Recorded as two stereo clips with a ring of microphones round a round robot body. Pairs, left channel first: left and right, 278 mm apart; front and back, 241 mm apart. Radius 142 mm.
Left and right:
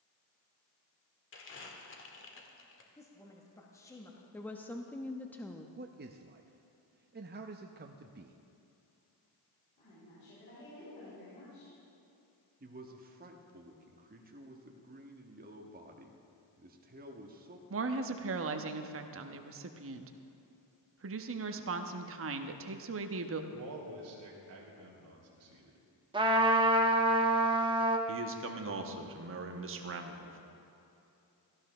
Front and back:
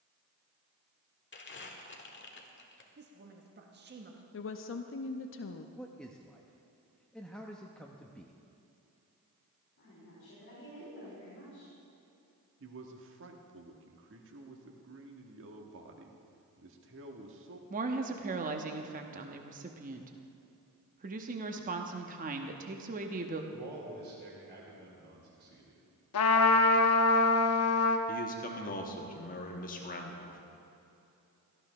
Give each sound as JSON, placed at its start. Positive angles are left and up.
{"t": 1.3, "sound": "crumpling", "azimuth_deg": 40, "distance_m": 1.5}
{"t": 3.0, "sound": "a woman speaking", "azimuth_deg": 165, "distance_m": 1.2}
{"t": 4.3, "sound": "a woman speaking", "azimuth_deg": 5, "distance_m": 0.6}
{"t": 5.8, "sound": "a man speaking", "azimuth_deg": -85, "distance_m": 0.6}
{"t": 9.8, "sound": "a woman speaking", "azimuth_deg": 35, "distance_m": 5.5}
{"t": 12.6, "sound": "a man speaking", "azimuth_deg": -145, "distance_m": 1.3}
{"t": 17.7, "sound": "a woman speaking", "azimuth_deg": -125, "distance_m": 0.9}
{"t": 23.5, "sound": "a man speaking", "azimuth_deg": -125, "distance_m": 2.5}
{"t": 26.1, "sound": "a trumpet", "azimuth_deg": -20, "distance_m": 0.9}
{"t": 28.1, "sound": "a man speaking", "azimuth_deg": -55, "distance_m": 1.1}